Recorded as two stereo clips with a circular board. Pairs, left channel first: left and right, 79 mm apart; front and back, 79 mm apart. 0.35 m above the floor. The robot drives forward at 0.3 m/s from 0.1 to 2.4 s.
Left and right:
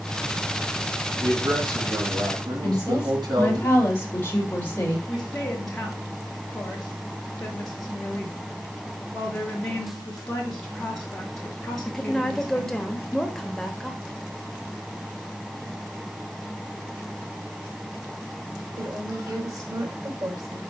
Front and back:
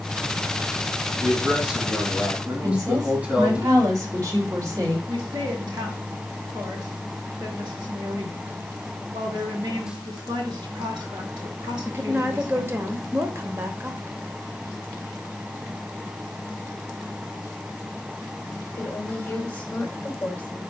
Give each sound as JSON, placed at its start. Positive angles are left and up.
{"t": 1.2, "sound": "a man speaking", "azimuth_deg": -100, "distance_m": 3.0}
{"t": 2.6, "sound": "a woman speaking", "azimuth_deg": 145, "distance_m": 2.5}
{"t": 5.1, "sound": "a woman speaking", "azimuth_deg": 170, "distance_m": 4.5}
{"t": 11.9, "sound": "a woman speaking", "azimuth_deg": 170, "distance_m": 1.0}
{"t": 18.7, "sound": "a woman speaking", "azimuth_deg": -60, "distance_m": 2.0}